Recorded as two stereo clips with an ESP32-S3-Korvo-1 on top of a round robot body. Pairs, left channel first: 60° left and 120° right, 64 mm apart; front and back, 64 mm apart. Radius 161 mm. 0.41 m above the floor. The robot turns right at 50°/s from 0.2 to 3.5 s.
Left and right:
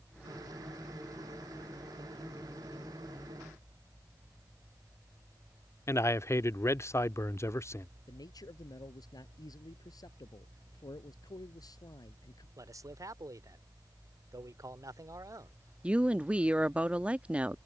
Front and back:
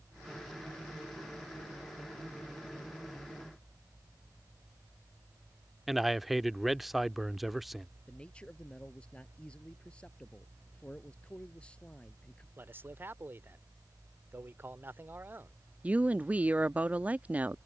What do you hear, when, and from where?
5.9 s a man speaking: 90° left
8.1 s a man speaking: 75° left
12.6 s a man speaking: 130° right
15.8 s a woman speaking: 160° right